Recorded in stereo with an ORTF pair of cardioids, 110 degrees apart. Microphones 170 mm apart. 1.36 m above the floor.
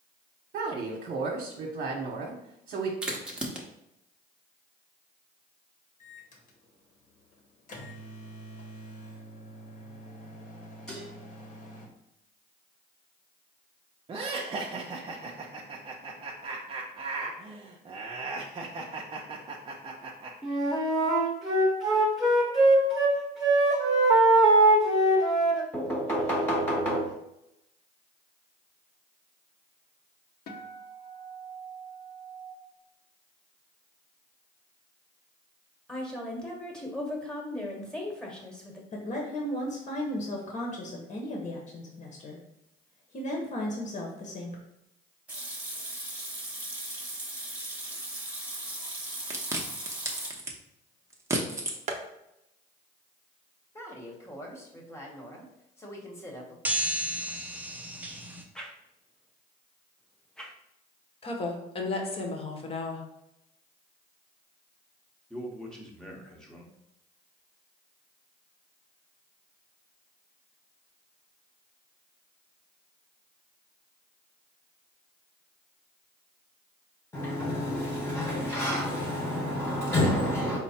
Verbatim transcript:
"Friday, of course," replied Nora. "So we..." I shall endeavor to overcome their insane freshness with it. But let him once find himself conscious of any of the actions of Nestor, he then finds himself the same. "Friday, of course," replied Nora. "So we can sit up." "Cover and let simmer half an hour." "The old witch's mare has run."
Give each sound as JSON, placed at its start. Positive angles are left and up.
{"t": 0.5, "sound": "a woman speaking", "azimuth_deg": -70, "distance_m": 0.9}
{"t": 3.0, "sound": "a crack", "azimuth_deg": -5, "distance_m": 0.9}
{"t": 6.0, "sound": "a microwave", "azimuth_deg": 50, "distance_m": 1.0}
{"t": 10.9, "sound": "dishes clattering", "azimuth_deg": 5, "distance_m": 1.5}
{"t": 14.1, "sound": "laughter", "azimuth_deg": -30, "distance_m": 0.6}
{"t": 20.4, "sound": "a flute", "azimuth_deg": -5, "distance_m": 1.1}
{"t": 25.7, "sound": "knocking", "azimuth_deg": 10, "distance_m": 1.4}
{"t": 30.5, "sound": "a guitar", "azimuth_deg": 65, "distance_m": 0.8}
{"t": 35.9, "sound": "a woman speaking", "azimuth_deg": 5, "distance_m": 1.3}
{"t": 38.9, "sound": "a woman speaking", "azimuth_deg": 45, "distance_m": 1.0}
{"t": 45.3, "sound": "a running tap", "azimuth_deg": -10, "distance_m": 1.2}
{"t": 49.3, "sound": "chewing", "azimuth_deg": -15, "distance_m": 0.8}
{"t": 51.9, "sound": "tapping", "azimuth_deg": -45, "distance_m": 0.8}
{"t": 53.8, "sound": "a woman speaking", "azimuth_deg": 15, "distance_m": 1.2}
{"t": 56.6, "sound": "a chime", "azimuth_deg": -10, "distance_m": 0.6}
{"t": 58.5, "sound": "a whoosh", "azimuth_deg": 5, "distance_m": 0.6}
{"t": 61.2, "sound": "a woman speaking", "azimuth_deg": 35, "distance_m": 0.9}
{"t": 65.3, "sound": "a man speaking", "azimuth_deg": 5, "distance_m": 1.0}
{"t": 77.1, "sound": "a sliding door", "azimuth_deg": 15, "distance_m": 1.3}